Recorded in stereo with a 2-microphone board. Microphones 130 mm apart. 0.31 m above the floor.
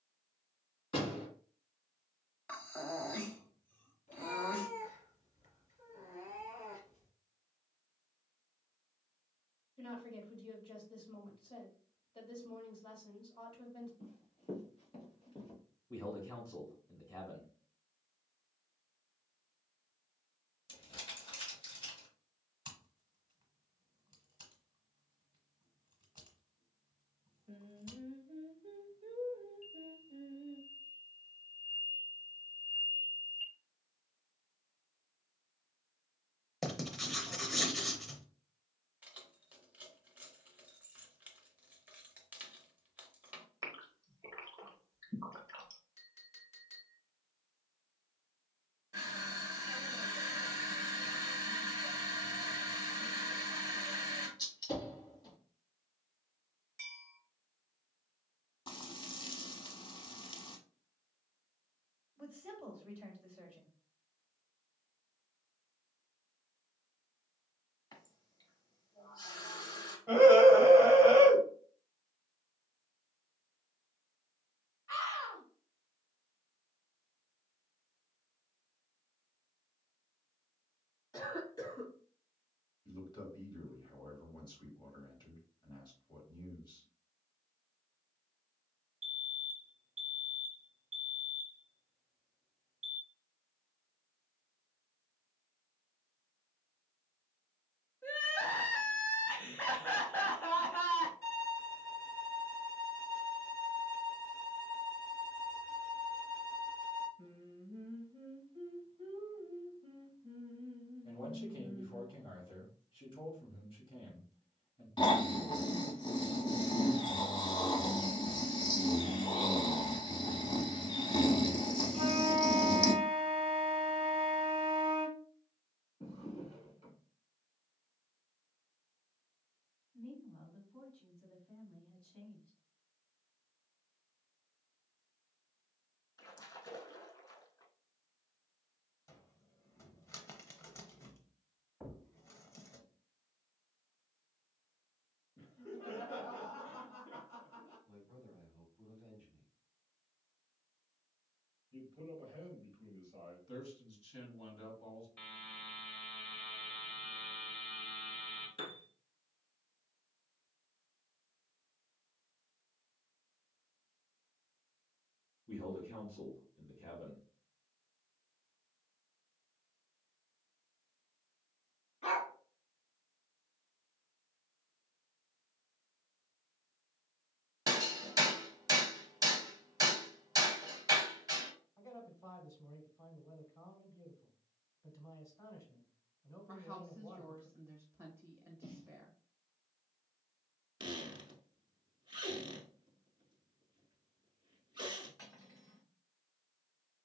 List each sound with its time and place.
0.9 s a door slam: 45° left (ahead or behind), 1.9 m
2.5 s breathing: 15° left (ahead or behind), 0.7 m
4.1 s a cat meowing: 75° left (ahead or behind), 1.8 m
9.8 s a woman speaking: 45° left (ahead or behind), 1.9 m
14.0 s running footsteps: 50° left (ahead or behind), 2.5 m; by 15.6 s 35° left (ahead or behind), 1.6 m
15.9 s a man speaking: 20° left (ahead or behind), 0.9 m
20.7 s crumpling: 40° left (ahead or behind), 1.8 m
22.6 s scissors: 35° right (ahead or behind), 1.3 m
27.5 s singing: 50° right (ahead or behind), 0.9 m
29.6 s an explosion: 65° left (ahead or behind), 0.5 m
36.6 s writing: centre (ahead or behind), 0.6 m
39.0 s keys jangling: 15° right (ahead or behind), 0.6 m
43.6 s a gasp: 25° right (ahead or behind), 1.0 m
46.0 s a clink: 60° left (ahead or behind), 1.4 m
48.9 s crushing: 25° right (ahead or behind), 1.0 m
54.4 s a gunshot: 35° left (ahead or behind), 1.6 m
56.8 s a bell: 20° right (ahead or behind), 0.8 m
58.7 s frying: 40° left (ahead or behind), 0.5 m
62.2 s a woman speaking: 10° right (ahead or behind), 1.6 m
67.9 s a running tap: 30° left (ahead or behind), 0.9 m
70.1 s a scream: 20° right (ahead or behind), 1.7 m
74.9 s a scream: 25° left (ahead or behind), 1.5 m
81.1 s a cough: 30° left (ahead or behind), 1.8 m
82.8 s a man speaking: 40° left (ahead or behind), 1.9 m
89.0 s a fire alarm: centre (ahead or behind), 1.8 m
98.0 s crying: 20° left (ahead or behind), 1.0 m
101.2 s a violin: 25° left (ahead or behind), 2 m
107.2 s singing: 40° right (ahead or behind), 1.0 m
111.0 s a man speaking: 45° left (ahead or behind), 1.1 m
115.0 s snoring: 40° left (ahead or behind), 0.6 m
121.9 s a flute: 50° right (ahead or behind), 0.9 m
126.0 s a drawer: 50° left (ahead or behind), 2 m
129.9 s a woman speaking: 10° left (ahead or behind), 2 m
136.2 s a splash: 30° left (ahead or behind), 0.5 m
139.1 s a cupboard door: 25° left (ahead or behind), 0.6 m
141.8 s a thud: 5° left (ahead or behind), 1.1 m
145.4 s laughter: 25° left (ahead or behind), 1.2 m
147.9 s a man speaking: centre (ahead or behind), 1.8 m
151.7 s a man speaking: 25° right (ahead or behind), 1.3 m
153.5 s a man speaking: 50° left (ahead or behind), 2 m
155.2 s a buzzer: 10° left (ahead or behind), 1.0 m
158.6 s a piano: 45° left (ahead or behind), 1.5 m
165.5 s a man speaking: 55° left (ahead or behind), 1.5 m
172.0 s a dog barking: 60° left (ahead or behind), 1.3 m
177.7 s hammering: 30° right (ahead or behind), 0.6 m
181.8 s a man speaking: 25° left (ahead or behind), 1.3 m
186.5 s a woman speaking: 20° right (ahead or behind), 1.1 m
188.6 s a snare drum: 40° left (ahead or behind), 1.1 m
190.8 s a squeak: 35° right (ahead or behind), 0.9 m
195.2 s cutlery clinking: 30° left (ahead or behind), 2 m